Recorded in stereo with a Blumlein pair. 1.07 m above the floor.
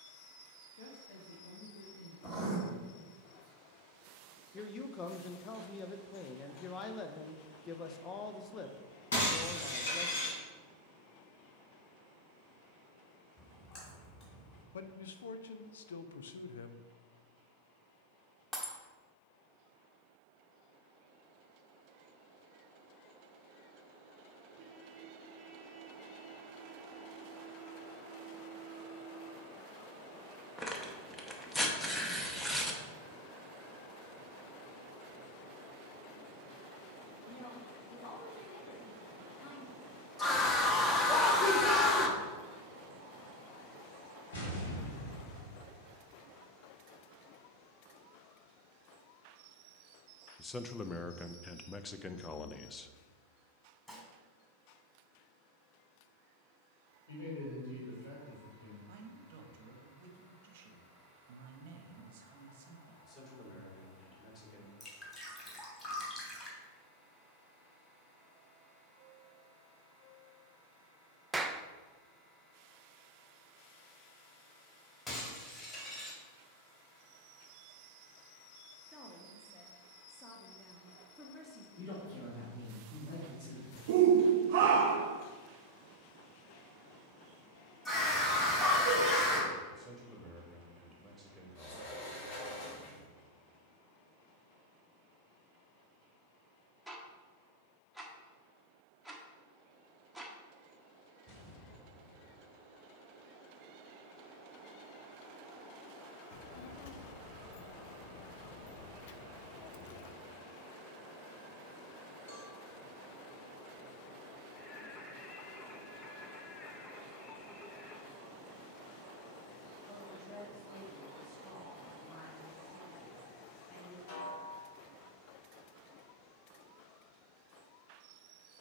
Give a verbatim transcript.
Just as the only in Here you comes and tells me of it plain, and here I let him give us all the slip. But misfortune still pursued him. Central American and Mexican colonies. You made it indeed effective for him. I'm a doctor of the magician, and my name is Jacinta. Central American and Mexican. Darling, he said, sobbing down, for mercy. You don't care about me. You like it too. Ooh! Ha! Central American and Mexican colonies.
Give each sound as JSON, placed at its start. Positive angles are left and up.
{"t": 0.8, "sound": "a woman speaking", "azimuth_deg": 65, "distance_m": 1.2}
{"t": 2.2, "sound": "writing", "azimuth_deg": 30, "distance_m": 2.0}
{"t": 4.5, "sound": "a man speaking", "azimuth_deg": 30, "distance_m": 0.8}
{"t": 9.1, "sound": "breaking glass", "azimuth_deg": 65, "distance_m": 2.5}
{"t": 13.4, "sound": "a splash", "azimuth_deg": 30, "distance_m": 3.0}
{"t": 14.7, "sound": "a man speaking", "azimuth_deg": 65, "distance_m": 0.5}
{"t": 18.5, "sound": "breaking glass", "azimuth_deg": 10, "distance_m": 1.5}
{"t": 24.6, "sound": "a trumpet", "azimuth_deg": -35, "distance_m": 0.9}
{"t": 30.6, "sound": "tearing paper", "azimuth_deg": 10, "distance_m": 0.9}
{"t": 37.2, "sound": "a woman speaking", "azimuth_deg": 45, "distance_m": 2.0}
{"t": 40.2, "sound": "a scream", "azimuth_deg": 20, "distance_m": 1.3}
{"t": 44.3, "sound": "an explosion", "azimuth_deg": 65, "distance_m": 2.0}
{"t": 50.4, "sound": "a man speaking", "azimuth_deg": 15, "distance_m": 0.5}
{"t": 53.9, "sound": "dishes clattering", "azimuth_deg": 5, "distance_m": 1.9}
{"t": 57.1, "sound": "a man speaking", "azimuth_deg": 60, "distance_m": 3.0}
{"t": 58.9, "sound": "a man speaking", "azimuth_deg": -50, "distance_m": 1.1}
{"t": 63.0, "sound": "a man speaking", "azimuth_deg": 35, "distance_m": 3.0}
{"t": 64.8, "sound": "dripping", "azimuth_deg": 20, "distance_m": 2.5}
{"t": 71.3, "sound": "a clap", "azimuth_deg": -5, "distance_m": 0.5}
{"t": 75.1, "sound": "breaking glass", "azimuth_deg": 20, "distance_m": 2.5}
{"t": 78.9, "sound": "a woman speaking", "azimuth_deg": 20, "distance_m": 1.4}
{"t": 81.8, "sound": "a man speaking", "azimuth_deg": 45, "distance_m": 3.0}
{"t": 83.9, "sound": "a shout", "azimuth_deg": -55, "distance_m": 0.6}
{"t": 87.8, "sound": "a scream", "azimuth_deg": 15, "distance_m": 2.5}
{"t": 89.7, "sound": "a man speaking", "azimuth_deg": -5, "distance_m": 1.4}
{"t": 91.5, "sound": "a sliding door", "azimuth_deg": 50, "distance_m": 3.5}
{"t": 96.9, "sound": "ticking", "azimuth_deg": 0, "distance_m": 1.1}
{"t": 101.3, "sound": "an explosion", "azimuth_deg": 35, "distance_m": 2.5}
{"t": 106.3, "sound": "a child speaking", "azimuth_deg": 50, "distance_m": 0.6}
{"t": 112.3, "sound": "a cowbell", "azimuth_deg": 60, "distance_m": 1.9}
{"t": 114.6, "sound": "singing", "azimuth_deg": 25, "distance_m": 0.9}
{"t": 119.9, "sound": "a woman speaking", "azimuth_deg": 15, "distance_m": 2.5}
{"t": 124.1, "sound": "a snare drum", "azimuth_deg": 55, "distance_m": 1.7}